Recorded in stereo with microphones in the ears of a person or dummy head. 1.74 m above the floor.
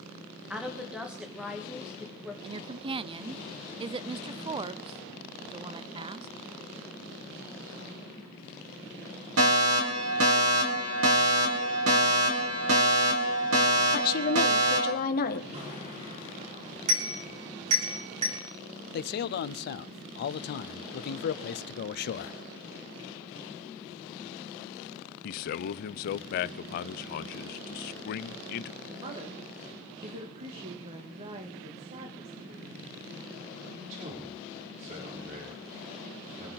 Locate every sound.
0.5 s a woman speaking: 5° right (ahead or behind), 1.6 m
2.4 s a woman speaking: 30° right (ahead or behind), 0.6 m
9.4 s a fire alarm: 75° right (ahead or behind), 3 m
13.9 s a woman speaking: 55° left (ahead or behind), 1.6 m
15.5 s a bicycle bell: 45° right (ahead or behind), 3.5 m
18.9 s a man speaking: 55° left (ahead or behind), 0.6 m
25.2 s a man speaking: 40° left (ahead or behind), 0.5 m
28.8 s a woman speaking: 40° right (ahead or behind), 1.7 m
33.7 s a man speaking: 45° right (ahead or behind), 5 m